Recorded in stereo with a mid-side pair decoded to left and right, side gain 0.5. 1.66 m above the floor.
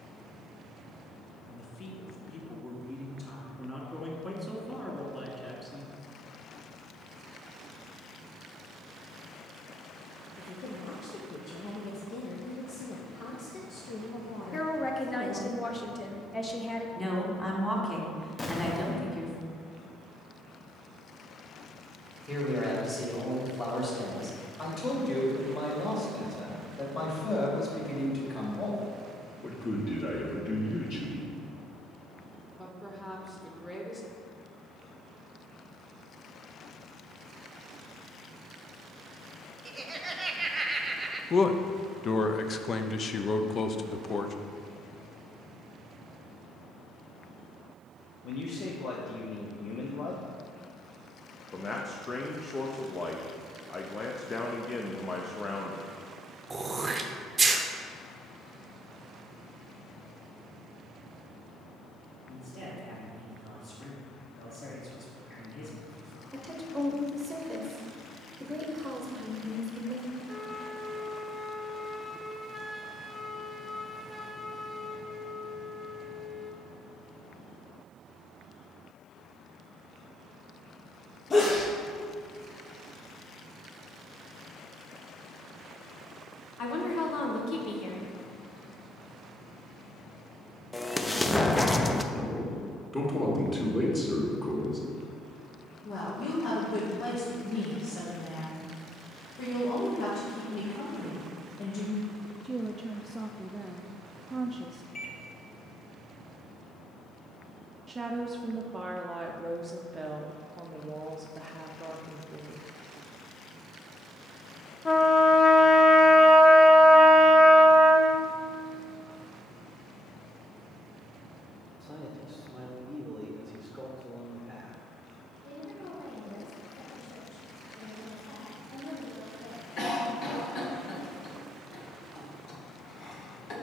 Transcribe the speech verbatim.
The feet of people were beating time. We're not going quite so far, replied Jackson. If you can watch the picture when he gets dinner, you would see a constant stream of water. Carol recognized in Washington as she had it. No, I'm walking, and I don't think you're. Here we are at the city hall with flower stems. I told you in my last letter that my fur was beginning to come off. What good did I ever do you, Judy? But perhaps the greatest. Look, Dora exclaimed as she rode close to the porch. When you say blood, do you mean human blood? From that strange source of light, I glanced down again into my surroundings. Instead of having me in God's room, Belisarius was preparing his move. I touched only the surface. The great calls behind me is beginning. I wonder how long they'll keep me here. Don't want them too late, sir, of course. Well, you have a good place with me, son of man. For you'll only have to keep me company, and do. Julia turned softly then, conscious. Shadows from the firelight rose and fell on the walls of the half-darkened room.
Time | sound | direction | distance
1.4 | a man speaking | 50° left | 1.3 m
3.6 | a man speaking | straight ahead | 2.5 m
10.4 | a woman speaking | 55° left | 0.9 m
14.5 | a woman speaking | 25° left | 1.0 m
16.9 | a woman speaking | 5° left | 2.5 m
18.4 | an explosion | 20° left | 1.0 m
22.3 | a man speaking | 25° left | 2.5 m
24.6 | a man speaking | 40° left | 2.5 m
29.4 | a man speaking | 65° left | 2.5 m
32.6 | a woman speaking | 10° left | 1.7 m
39.6 | laughter | 25° right | 1.1 m
41.3 | a man speaking | 40° left | 0.6 m
48.2 | a man speaking | 65° left | 0.9 m
51.5 | a man speaking | 30° left | 0.8 m
56.5 | throat clearing | 30° right | 0.8 m
62.3 | a man speaking | 60° left | 2.5 m
66.3 | a woman speaking | 15° right | 1.1 m
70.3 | a flute | 15° right | 0.7 m
81.3 | a sneeze | 35° left | 1.1 m
86.6 | a woman speaking | 65° left | 1.4 m
90.7 | an explosion | 10° left | 0.5 m
92.1 | a man speaking | 20° left | 2 m
95.8 | a woman speaking | 65° left | 1.9 m
102.4 | a woman speaking | 20° right | 0.5 m
105.0 | a microwave | 45° left | 1.3 m
107.9 | a woman speaking | 25° right | 0.6 m
114.8 | a trumpet | 20° left | 0.6 m
121.8 | a man speaking | 5° right | 1.2 m
125.4 | a woman speaking | 65° left | 2 m
129.8 | a cough | 70° left | 2 m